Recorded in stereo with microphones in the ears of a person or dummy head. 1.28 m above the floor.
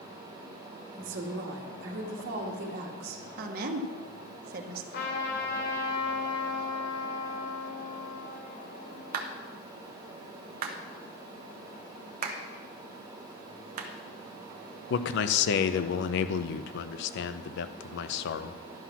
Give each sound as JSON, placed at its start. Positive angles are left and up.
{"t": 0.9, "sound": "a woman speaking", "side_deg": -55, "distance_m": 1.7}
{"t": 3.4, "sound": "a woman speaking", "side_deg": -55, "distance_m": 1.3}
{"t": 4.9, "sound": "a trumpet", "side_deg": 75, "distance_m": 3.5}
{"t": 9.1, "sound": "a clap", "side_deg": -50, "distance_m": 1.0}
{"t": 14.9, "sound": "a man speaking", "side_deg": 70, "distance_m": 0.6}